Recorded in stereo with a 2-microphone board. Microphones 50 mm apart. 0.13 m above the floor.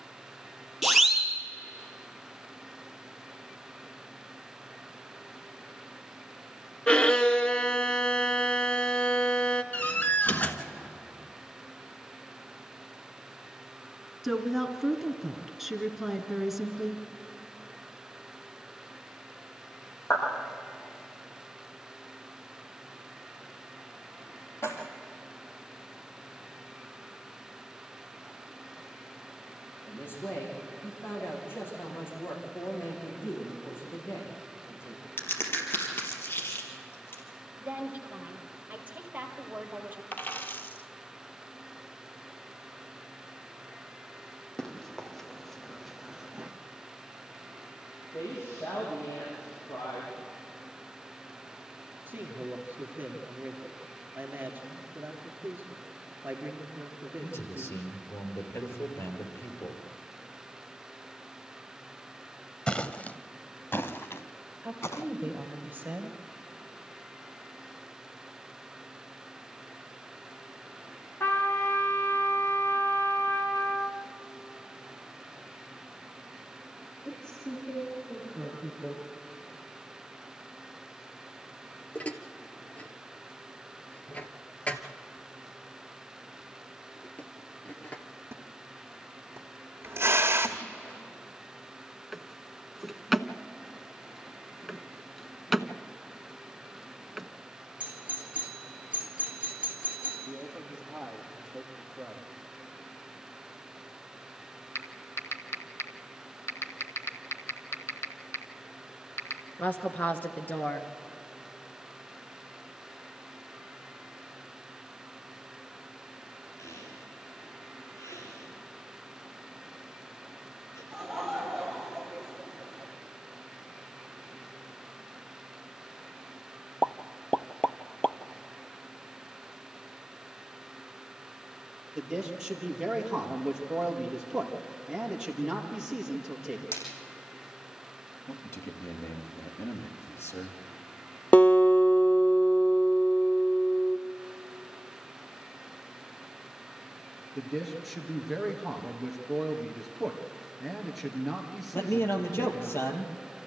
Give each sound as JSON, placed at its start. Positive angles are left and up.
{"t": 0.8, "sound": "a siren", "side_deg": -5, "distance_m": 2.5}
{"t": 6.9, "sound": "a violin", "side_deg": 20, "distance_m": 0.9}
{"t": 9.7, "sound": "a door slam", "side_deg": 40, "distance_m": 1.3}
{"t": 14.2, "sound": "a woman speaking", "side_deg": -5, "distance_m": 1.7}
{"t": 20.1, "sound": "a clap", "side_deg": 60, "distance_m": 8.5}
{"t": 24.6, "sound": "keys jangling", "side_deg": 70, "distance_m": 3.5}
{"t": 29.9, "sound": "a man speaking", "side_deg": 45, "distance_m": 7.0}
{"t": 35.2, "sound": "a crack", "side_deg": 50, "distance_m": 4.0}
{"t": 37.6, "sound": "a woman speaking", "side_deg": -35, "distance_m": 3.0}
{"t": 40.1, "sound": "a dropped coin", "side_deg": 45, "distance_m": 1.2}
{"t": 44.6, "sound": "running footsteps", "side_deg": 10, "distance_m": 3.0}
{"t": 48.1, "sound": "a woman speaking", "side_deg": 55, "distance_m": 6.5}
{"t": 52.1, "sound": "a man speaking", "side_deg": -40, "distance_m": 2.0}
{"t": 57.2, "sound": "a man speaking", "side_deg": 60, "distance_m": 3.5}
{"t": 62.7, "sound": "footsteps", "side_deg": 20, "distance_m": 1.1}
{"t": 64.6, "sound": "a woman speaking", "side_deg": -40, "distance_m": 2.5}
{"t": 71.2, "sound": "a trumpet", "side_deg": 45, "distance_m": 4.0}
{"t": 77.0, "sound": "a woman speaking", "side_deg": 15, "distance_m": 5.5}
{"t": 82.0, "sound": "dishes clattering", "side_deg": 30, "distance_m": 1.5}
{"t": 88.3, "sound": "a splash", "side_deg": -55, "distance_m": 1.7}
{"t": 92.1, "sound": "a drawer", "side_deg": -5, "distance_m": 0.7}
{"t": 97.8, "sound": "a doorbell", "side_deg": -25, "distance_m": 2.5}
{"t": 100.2, "sound": "a man speaking", "side_deg": -10, "distance_m": 4.5}
{"t": 104.8, "sound": "typing on a keyboard", "side_deg": 65, "distance_m": 0.9}
{"t": 109.6, "sound": "a woman speaking", "side_deg": 40, "distance_m": 1.5}
{"t": 116.6, "sound": "a squeak", "side_deg": 70, "distance_m": 9.5}
{"t": 120.9, "sound": "laughter", "side_deg": 0, "distance_m": 4.0}
{"t": 126.8, "sound": "a pop", "side_deg": 25, "distance_m": 0.6}
{"t": 131.9, "sound": "a man speaking", "side_deg": -10, "distance_m": 3.5}
{"t": 136.7, "sound": "a splash", "side_deg": 55, "distance_m": 5.5}
{"t": 138.3, "sound": "a man speaking", "side_deg": 60, "distance_m": 2.5}
{"t": 141.3, "sound": "a guitar", "side_deg": 30, "distance_m": 1.0}
{"t": 147.3, "sound": "a man speaking", "side_deg": 0, "distance_m": 2.5}
{"t": 151.7, "sound": "a man speaking", "side_deg": 55, "distance_m": 3.0}